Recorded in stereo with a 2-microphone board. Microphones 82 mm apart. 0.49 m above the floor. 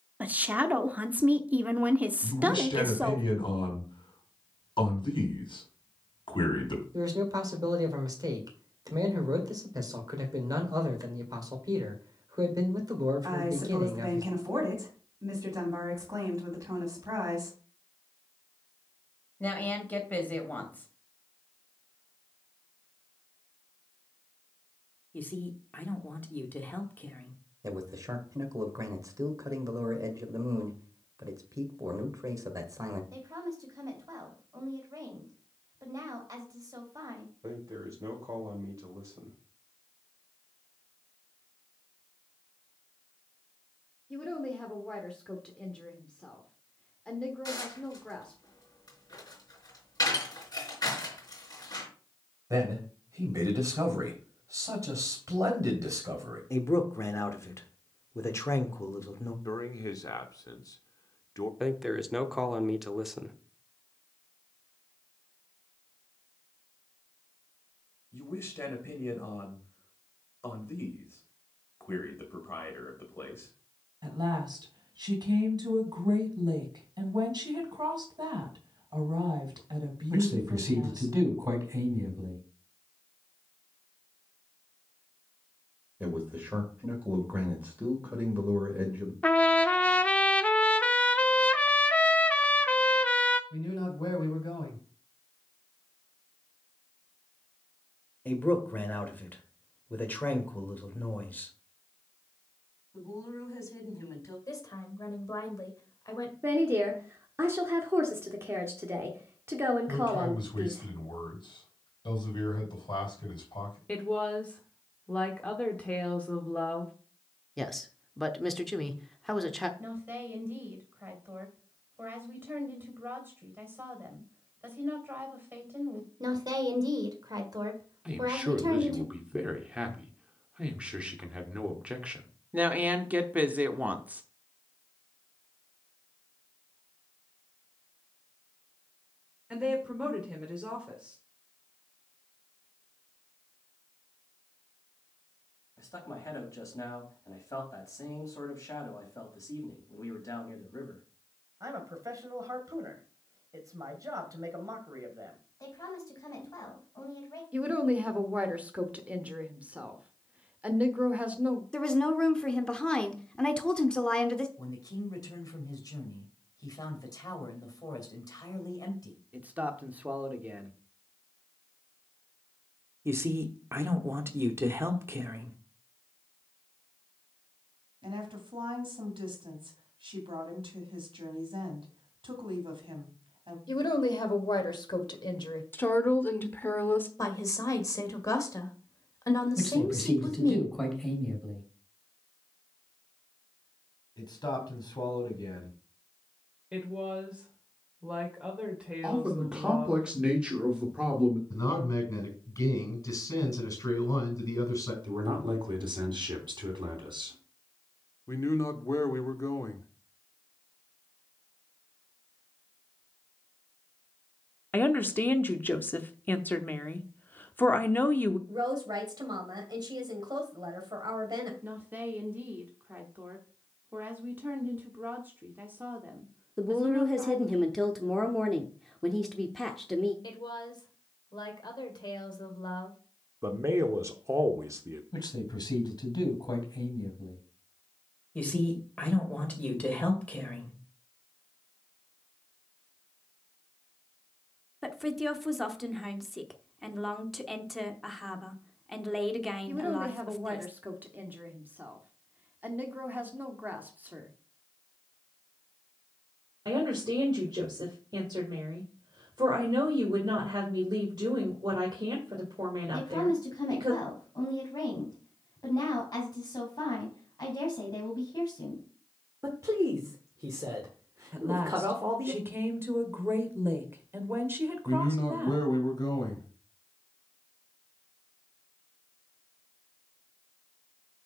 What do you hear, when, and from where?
0.2 s a woman speaking: 20° right (ahead or behind), 0.7 m
2.2 s a man speaking: 70° left (ahead or behind), 3.5 m
6.9 s a man speaking: 50° right (ahead or behind), 2 m
13.2 s a woman speaking: 35° right (ahead or behind), 2.5 m
19.4 s a woman speaking: 20° left (ahead or behind), 2.5 m
25.1 s a man speaking: 20° left (ahead or behind), 1.3 m
27.6 s a man speaking: 40° right (ahead or behind), 1.5 m
33.1 s a woman speaking: 45° right (ahead or behind), 3 m
37.4 s a man speaking: 45° right (ahead or behind), 2.5 m
44.1 s a woman speaking: 10° left (ahead or behind), 1.2 m
47.5 s dishes clattering: 45° left (ahead or behind), 3.5 m
52.5 s a man speaking: 40° right (ahead or behind), 3 m
56.5 s a man speaking: 35° left (ahead or behind), 1.2 m
59.5 s a man speaking: 40° left (ahead or behind), 0.9 m
61.6 s a man speaking: 5° right (ahead or behind), 0.9 m
68.1 s a man speaking: 30° left (ahead or behind), 2.5 m
74.0 s a woman speaking: 55° right (ahead or behind), 3 m
80.1 s a man speaking: 45° right (ahead or behind), 3.5 m
86.0 s a man speaking: 20° right (ahead or behind), 1.9 m
89.2 s a trumpet: 15° left (ahead or behind), 0.6 m
93.5 s a man speaking: 60° left (ahead or behind), 3.5 m
98.2 s a man speaking: 20° left (ahead or behind), 1.8 m
102.9 s a woman speaking: 35° left (ahead or behind), 4.5 m
104.5 s a woman speaking: 40° left (ahead or behind), 2 m
106.4 s a woman speaking: 30° right (ahead or behind), 1.3 m
109.9 s a man speaking: 60° left (ahead or behind), 3.5 m
113.9 s a woman speaking: 15° left (ahead or behind), 1.0 m
117.6 s a man speaking: centre (ahead or behind), 0.8 m
119.8 s a woman speaking: 25° right (ahead or behind), 2.5 m
126.2 s a woman speaking: 50° right (ahead or behind), 1.7 m
128.1 s a man speaking: 15° right (ahead or behind), 1.4 m
132.5 s a woman speaking: 20° right (ahead or behind), 0.9 m
139.5 s a woman speaking: 10° right (ahead or behind), 1.8 m
145.8 s a man speaking: 40° left (ahead or behind), 3.5 m
151.6 s a man speaking: 40° right (ahead or behind), 2 m
155.6 s a woman speaking: 45° left (ahead or behind), 4 m
157.5 s a woman speaking: 15° right (ahead or behind), 1.1 m
161.7 s a woman speaking: 10° left (ahead or behind), 0.9 m
164.6 s a man speaking: 45° left (ahead or behind), 2.5 m
169.3 s a man speaking: 20° right (ahead or behind), 1.0 m
173.1 s a man speaking: 30° right (ahead or behind), 1.1 m
178.0 s a woman speaking: 75° right (ahead or behind), 2.5 m
183.7 s a woman speaking: 60° left (ahead or behind), 1.5 m
185.7 s a woman speaking: 20° left (ahead or behind), 1.0 m
187.2 s a woman speaking: 40° left (ahead or behind), 1.6 m
189.6 s a man speaking: 5° left (ahead or behind), 3 m
194.2 s a man speaking: 55° left (ahead or behind), 3.5 m
196.7 s a woman speaking: 10° right (ahead or behind), 2 m
199.0 s a man speaking: 10° right (ahead or behind), 1.3 m
201.5 s a man speaking: 35° left (ahead or behind), 4 m
205.0 s a man speaking: 65° right (ahead or behind), 3.5 m
208.3 s a man speaking: 35° left (ahead or behind), 0.9 m
214.7 s a woman speaking: 20° left (ahead or behind), 0.7 m
218.5 s a woman speaking: 55° right (ahead or behind), 2 m
221.6 s a woman speaking: 25° right (ahead or behind), 1.1 m
226.6 s a woman speaking: centre (ahead or behind), 0.8 m
230.2 s a woman speaking: 55° left (ahead or behind), 2 m
233.4 s a man speaking: 35° right (ahead or behind), 0.8 m
235.1 s a man speaking: 55° left (ahead or behind), 2.5 m
238.3 s a man speaking: 15° left (ahead or behind), 2.5 m
244.8 s a woman speaking: centre (ahead or behind), 1.0 m
249.7 s a woman speaking: 20° right (ahead or behind), 1.3 m
256.6 s a woman speaking: 55° right (ahead or behind), 1.9 m
262.9 s a woman speaking: 50° left (ahead or behind), 2.5 m
269.4 s a man speaking: 40° right (ahead or behind), 1.3 m
271.3 s a woman speaking: 25° right (ahead or behind), 1.8 m
274.9 s a man speaking: 55° left (ahead or behind), 3 m